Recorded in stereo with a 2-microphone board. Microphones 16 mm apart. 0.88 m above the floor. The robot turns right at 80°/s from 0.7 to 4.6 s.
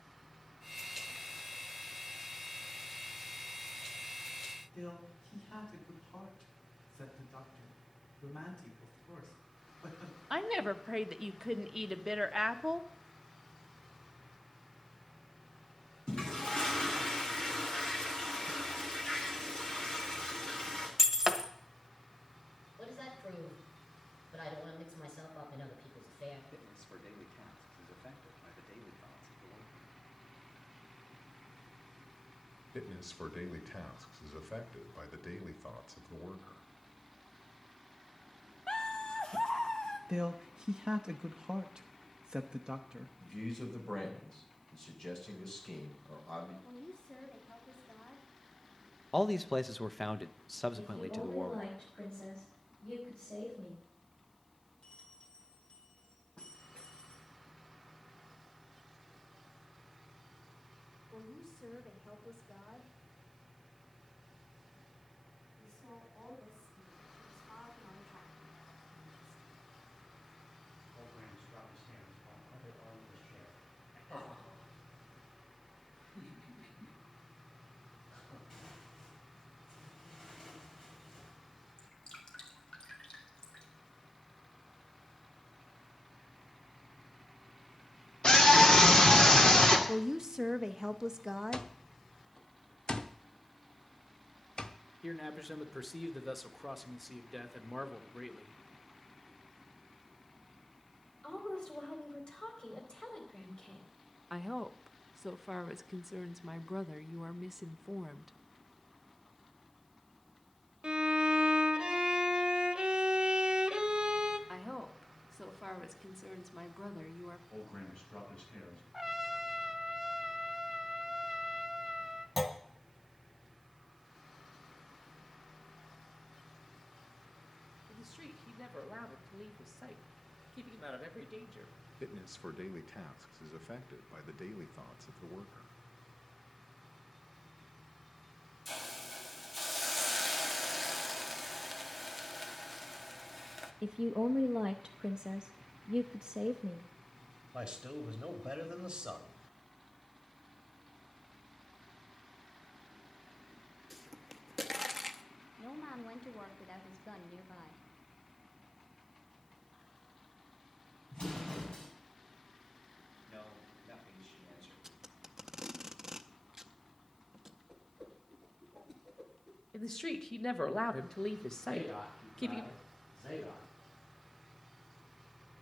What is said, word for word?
Still, he had a good heart, said the doctor. Romantic, of course. But the... I never prayed that you couldn't eat a bitter apple. What does that prove? But I don't want to mix myself up in other people's affairs. Fitness for daily tasks is affected by the daily thoughts of the worker. Fitness for daily tasks is affected by the daily thoughts of the worker. Still, he had a good heart, said the doctor. Views of the Brandons in suggesting this scheme are obvious. Will you serve and help us God? All these places were founded subsequently to the war. If you only liked, Princess, you could save me. Will you serve and help us God? You saw all this scheme. It was far from unattractive. Colbrand dropped his hands on either arm of his chair. Oh. Will you serve a helpless God? Here Nabuchodonosor perceived the vessel crossing the sea of death and marveled greatly. Almost while we were talking, a telegram came. I hope, so far as concerns my brother, you are misinformed. I hope, so far as concerns my brother, you are... Colbrand dropped his hands. Street, he never allowed him to leave his sight, keeping him out of every danger. Fitness for daily tasks is affected by the daily thoughts of the worker. If you only liked, Princess, you could save me. My stove is no better than the sun. No man went to work without his gun nearby. No, nothing, she answered. In the street, he never allowed him to leave his sight, Zadok, keeping him... Zadok.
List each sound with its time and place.
4.7 s a man speaking: 75° left (ahead or behind), 8 m
10.3 s a woman speaking: 35° right (ahead or behind), 0.8 m
16.1 s a toilet flushing: 75° left (ahead or behind), 3.5 m
21.0 s breaking glass: 25° right (ahead or behind), 1.2 m
22.8 s a woman speaking: 75° left (ahead or behind), 9.5 m
26.5 s a man speaking: 70° left (ahead or behind), 2.5 m
32.7 s a man speaking: 10° left (ahead or behind), 1.9 m
38.7 s laughter: 60° left (ahead or behind), 0.6 m
40.1 s a man speaking: 50° right (ahead or behind), 0.7 m
43.2 s a man speaking: 35° left (ahead or behind), 3.5 m
46.6 s a woman speaking: 65° left (ahead or behind), 1.8 m
49.1 s a man speaking: 5° left (ahead or behind), 0.6 m
50.8 s a woman speaking: 70° left (ahead or behind), 6 m
54.8 s a bell: 85° left, 3.5 m
61.1 s a woman speaking: 30° left (ahead or behind), 3 m
65.6 s a woman speaking: 35° left (ahead or behind), 6 m
71.0 s a man speaking: 70° left (ahead or behind), 4 m
74.1 s laughter: 70° left (ahead or behind), 3.5 m
78.5 s tearing paper: 35° left (ahead or behind), 6.5 m
81.8 s dripping: 65° left (ahead or behind), 2 m
88.2 s a scream: 65° left (ahead or behind), 2.5 m
89.9 s a woman speaking: 40° right (ahead or behind), 0.9 m
91.5 s an alarm clock: 65° left (ahead or behind), 0.7 m
95.0 s a man speaking: 10° right (ahead or behind), 1.1 m
101.2 s a woman speaking: 70° left (ahead or behind), 4 m
104.3 s a woman speaking: 20° right (ahead or behind), 0.5 m
110.8 s a violin: 60° right (ahead or behind), 1.1 m
114.5 s a woman speaking: 15° left (ahead or behind), 1.5 m
117.5 s a man speaking: 75° left (ahead or behind), 5 m
118.9 s a trumpet: 10° right (ahead or behind), 0.6 m
122.4 s a clunk: 5° right (ahead or behind), 1.2 m
127.9 s a woman speaking: 10° right (ahead or behind), 1.5 m
132.0 s a man speaking: 5° right (ahead or behind), 0.8 m
138.7 s a hiss: 5° left (ahead or behind), 1.2 m
143.8 s a woman speaking: 55° right (ahead or behind), 0.7 m
147.5 s a man speaking: 60° right (ahead or behind), 1.5 m
153.9 s a pop: centre (ahead or behind), 0.8 m
155.6 s a woman speaking: 55° left (ahead or behind), 0.9 m
161.1 s an explosion: 80° left, 5.5 m
163.3 s a man speaking: 35° left (ahead or behind), 5 m
164.8 s tape being pulled: 30° right (ahead or behind), 0.6 m
167.7 s a whoosh: 15° left (ahead or behind), 2.5 m
169.7 s a woman speaking: 35° left (ahead or behind), 1.1 m
171.6 s a man speaking: 85° left, 4.5 m